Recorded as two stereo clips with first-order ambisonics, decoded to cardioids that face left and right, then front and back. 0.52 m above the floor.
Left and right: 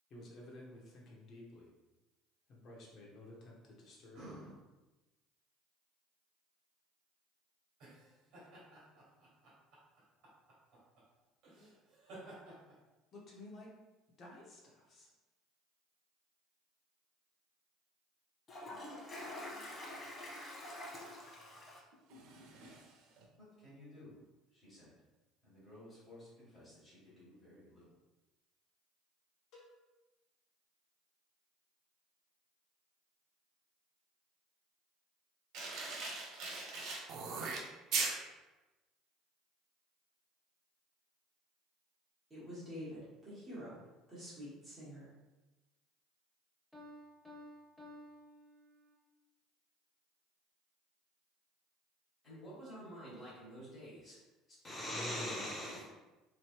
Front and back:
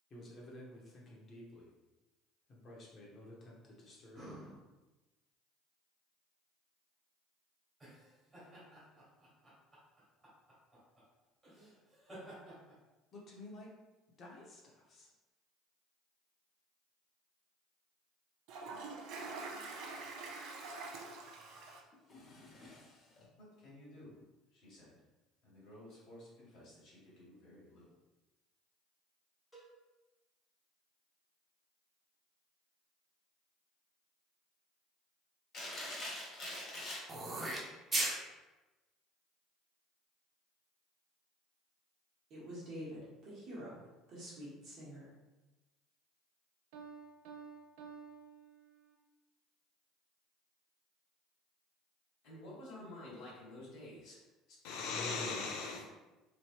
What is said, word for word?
He was evidently thinking deeply, and Bryce made no attempt to disturb him. Looked to me like dye stuffs. What can you do? She said, and the girl was forced to confess that she could do very little. It was David, the hero, the sweet singer. And what was our mind like in those days?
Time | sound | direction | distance
0.1 | a man speaking | 55° left | 0.9 m
4.2 | breathing | 120° right | 1.8 m
7.8 | laughter | 100° right | 1.9 m
13.1 | a woman speaking | 45° left | 0.8 m
18.5 | a toilet flushing | 155° left | 0.6 m
21.9 | a drawer | 65° right | 0.7 m
23.4 | a man speaking | 20° left | 1.9 m
29.5 | a cowbell | 85° left | 1.7 m
35.5 | chewing | 60° right | 1.3 m
37.1 | throat clearing | 110° right | 0.6 m
42.3 | a woman speaking | 170° right | 1.5 m
46.7 | a piano | 175° left | 0.6 m
52.2 | a man speaking | 25° left | 1.7 m
54.6 | snoring | 15° left | 0.6 m